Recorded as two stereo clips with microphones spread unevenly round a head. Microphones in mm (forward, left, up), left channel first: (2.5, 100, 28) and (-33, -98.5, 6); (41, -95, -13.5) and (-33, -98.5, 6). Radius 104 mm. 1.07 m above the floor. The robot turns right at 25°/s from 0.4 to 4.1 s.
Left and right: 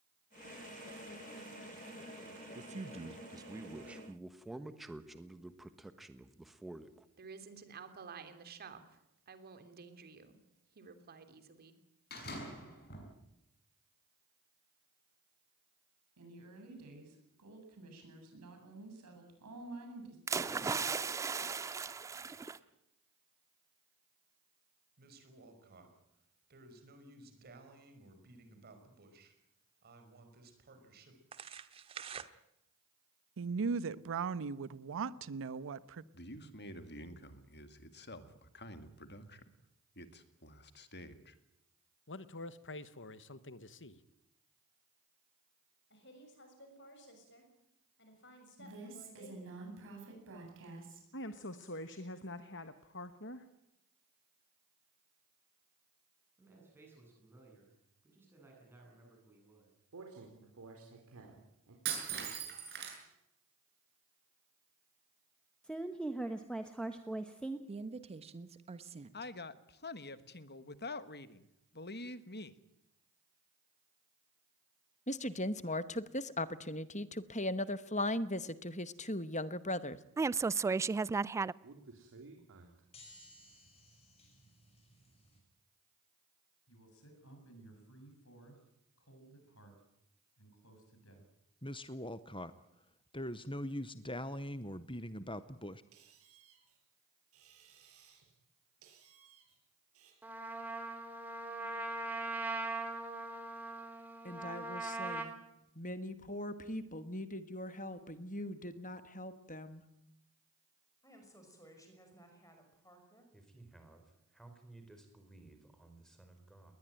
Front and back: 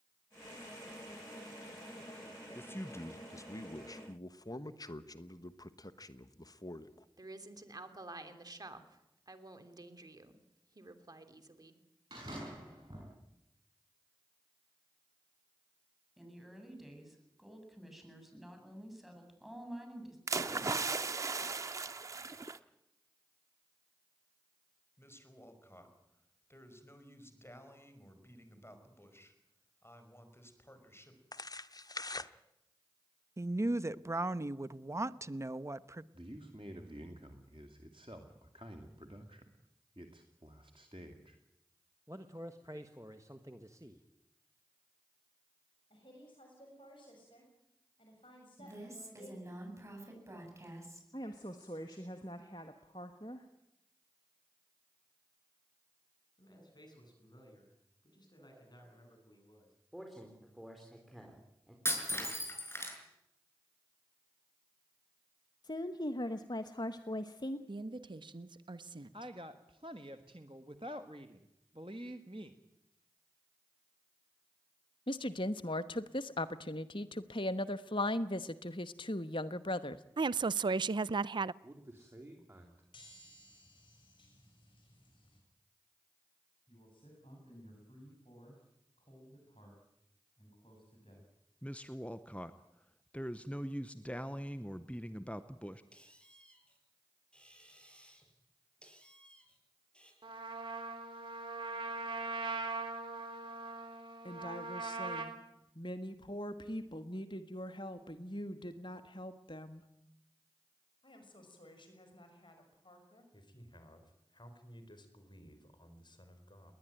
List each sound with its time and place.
2.5 s a man speaking: 50° right, 1.2 m; by 7.1 s 15° right, 1.2 m
7.2 s a woman speaking: 145° right, 3 m
12.1 s a door slam: 120° left, 6.5 m
16.2 s a woman speaking: 90° right, 8.5 m
20.3 s a splash: straight behind, 0.8 m
25.0 s a woman speaking: 55° right, 5 m
31.3 s tearing paper: 35° right, 0.9 m
33.4 s a woman speaking: 120° right, 1.0 m
36.1 s a man speaking: 120° left, 2 m
42.1 s a man speaking: 105° left, 1.3 m
45.9 s a woman speaking: 40° left, 7 m
48.6 s a woman speaking: 130° right, 8.5 m
51.1 s a woman speaking: 45° left, 1.2 m
56.4 s a man speaking: 20° right, 9 m
59.9 s a man speaking: 85° right, 4.5 m
61.9 s breaking glass: 55° right, 7 m
65.6 s a woman speaking: 10° right, 1.1 m
67.7 s a woman speaking: 160° right, 1.3 m
69.1 s a woman speaking: 120° left, 1.3 m
75.1 s a woman speaking: 20° left, 1.0 m
80.2 s a woman speaking: 170° right, 0.5 m
81.6 s a man speaking: 120° right, 3 m
82.9 s a chime: 15° left, 6 m
86.7 s a man speaking: 50° left, 7 m
91.6 s a woman speaking: 25° left, 0.7 m
95.9 s a squeak: 75° right, 7 m
100.2 s a trumpet: straight behind, 3.5 m
104.2 s a woman speaking: 25° left, 1.6 m
111.0 s a woman speaking: 5° left, 5.5 m
113.3 s a man speaking: 10° right, 4.5 m